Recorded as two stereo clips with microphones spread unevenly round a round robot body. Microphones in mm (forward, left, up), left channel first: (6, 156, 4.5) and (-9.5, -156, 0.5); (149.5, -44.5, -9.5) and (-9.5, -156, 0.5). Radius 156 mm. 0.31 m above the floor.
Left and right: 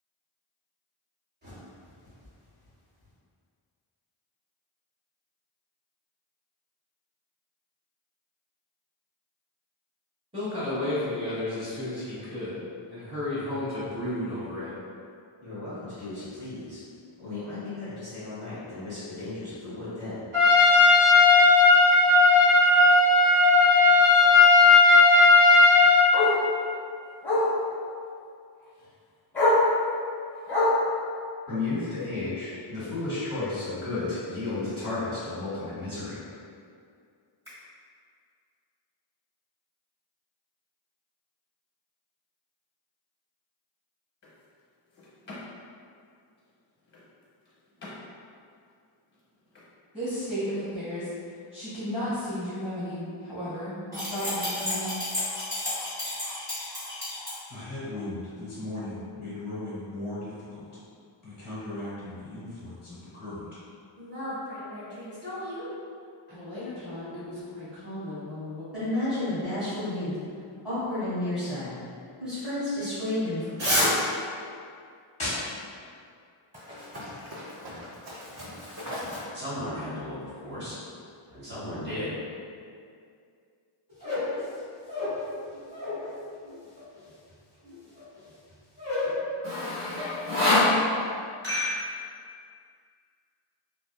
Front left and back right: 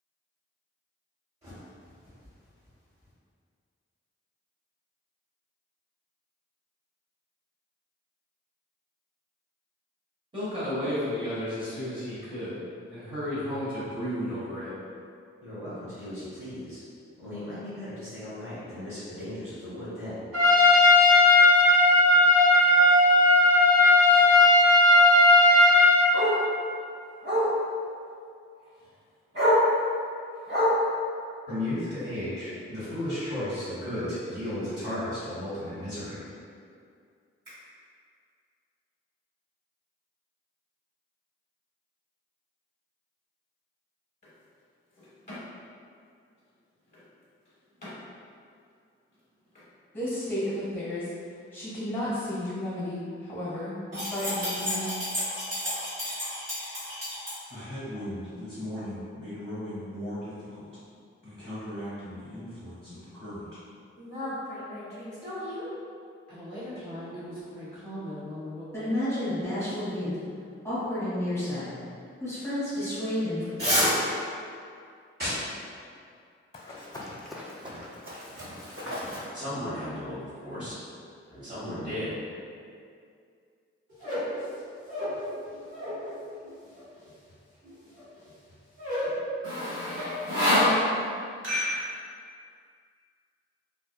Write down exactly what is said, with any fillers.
Phil got away from the others as soon as he could and hurried home to brood over it. From youth to age, the foolish choice of good to yield its harvest of ultimate misery. This state of affairs she could not seem to remedy, however, by offering. A headwind this morning made rowing more difficult by counteracting the influence of the current. Love bright red drinks, don't you? At a later time, it was quite common among the women. But imagine a bashful youth, awkward and nearsighted, whose friends dissuaded him from... Someone had to look, of course, and someone did.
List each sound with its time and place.
1.4 s a bird: 110° right, 1.5 m
10.3 s a man speaking: 125° right, 0.9 m
15.4 s a man speaking: 75° right, 1.5 m
20.3 s a trumpet: 150° right, 0.5 m
26.1 s a dog barking: 170° left, 0.8 m
31.5 s a man speaking: 140° right, 1.8 m
37.5 s a finger snap: 170° right, 1.9 m
44.2 s a drawer: 50° left, 0.7 m
49.9 s a woman speaking: 35° right, 1.1 m
53.9 s cutlery clinking: 170° right, 1.4 m
57.5 s a man speaking: 135° left, 1.3 m
64.0 s a woman speaking: 115° right, 1.0 m
66.3 s a woman speaking: 130° right, 1.2 m
68.7 s a woman speaking: 10° right, 1.2 m
73.6 s a zipper: 100° right, 1.2 m
75.2 s tapping: 155° left, 0.9 m
76.5 s running footsteps: 25° right, 0.9 m; by 79.2 s 140° right, 1.2 m
79.3 s a man speaking: 120° right, 1.9 m
83.9 s a squeak: 165° right, 1.6 m
89.4 s sawing: 140° right, 1.3 m
91.4 s a rattle: 145° right, 1.3 m